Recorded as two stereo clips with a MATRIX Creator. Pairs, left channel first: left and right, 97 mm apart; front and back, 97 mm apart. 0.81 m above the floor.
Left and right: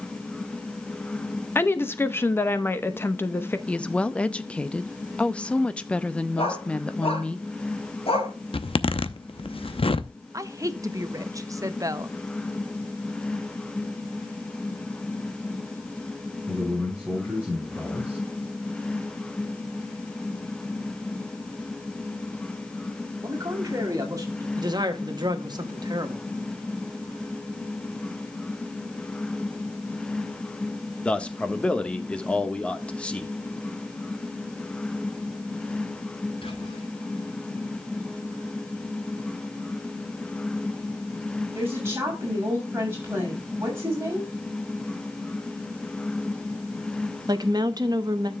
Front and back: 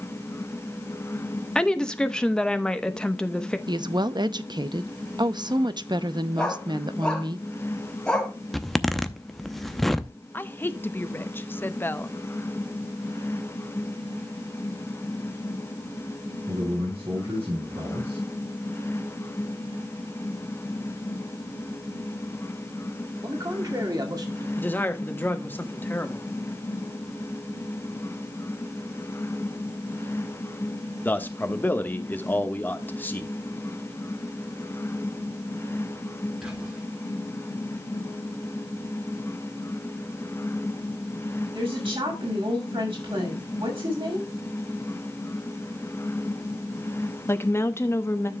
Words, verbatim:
Any description that I might attempt to the He is well educated. Oh, so much better than most men that one meet. I hate to be rich, said Belle. Are the women soldiers in Paris? On the contrary, I must. The desire for the drug was something terrible. Thus, probability is all we ought to seek. There's a chap in the old French play. What's his name? Like mountain over mountain.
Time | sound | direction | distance
1.6 | a woman speaking | 70° left | 0.8 m
3.7 | a woman speaking | 165° left | 0.6 m
6.4 | a dog barking | 80° left | 5 m
8.5 | a zipper | 90° left | 0.7 m
10.3 | a woman speaking | 55° right | 0.7 m
16.5 | a man speaking | 170° right | 8 m
23.2 | a man speaking | 140° right | 2 m
24.6 | a man speaking | 65° right | 1.3 m
31.1 | a man speaking | 30° left | 1.0 m
36.4 | whispering | 90° left | 4 m
41.5 | a woman speaking | 155° right | 6 m
47.3 | a woman speaking | 55° right | 1.0 m